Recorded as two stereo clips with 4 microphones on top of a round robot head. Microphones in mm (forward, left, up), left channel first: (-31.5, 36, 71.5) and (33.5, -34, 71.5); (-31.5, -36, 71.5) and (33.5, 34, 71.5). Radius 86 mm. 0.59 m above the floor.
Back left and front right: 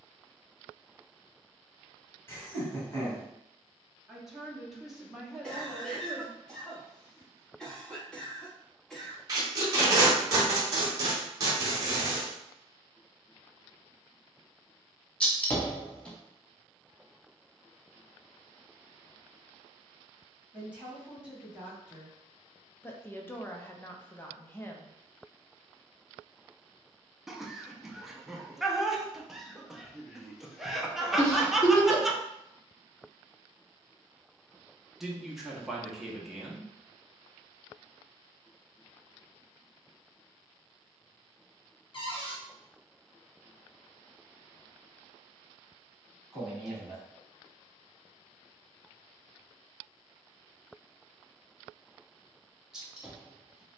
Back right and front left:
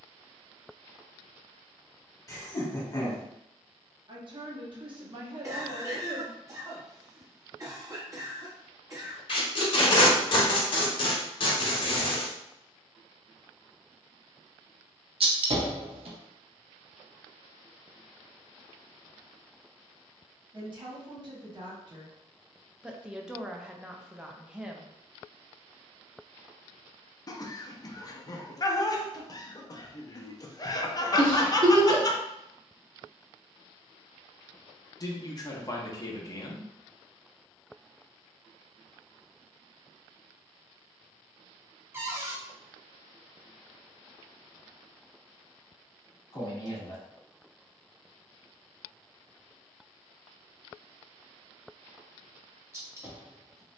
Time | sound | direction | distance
2.3 | laughter | 170° right | 1.4 m
4.1 | a woman speaking | 40° left | 1.1 m
5.4 | a cough | 55° left | 1.3 m
9.3 | tape being pulled | 100° right | 0.9 m
15.2 | a gunshot | 55° left | 0.7 m
20.5 | a woman speaking | 30° left | 1.5 m
22.8 | a woman speaking | 115° left | 0.6 m
27.3 | laughter | 135° right | 0.7 m
31.2 | a giggle | 85° left | 1.3 m
35.0 | a man speaking | 130° right | 0.9 m
41.9 | a cupboard door | 110° left | 1.0 m
46.3 | a man speaking | 135° right | 1.4 m
52.7 | a gunshot | 30° left | 1.2 m